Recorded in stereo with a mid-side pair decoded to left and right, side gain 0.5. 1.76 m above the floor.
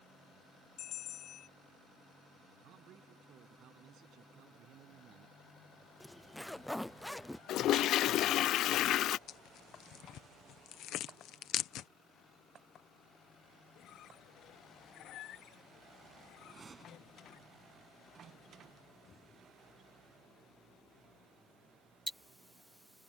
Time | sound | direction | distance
0.8 | a bell | 60° left | ?
2.6 | a man speaking | 65° right | ?
6.0 | a zipper | 5° left | ?
7.5 | a toilet flushing | 65° left | ?
9.3 | tearing paper | 65° left | ?
13.8 | a squeak | 65° left | ?
16.4 | a whoosh | 35° right | ?
19.1 | an explosion | 35° left | ?
22.1 | ticking | 10° right | ?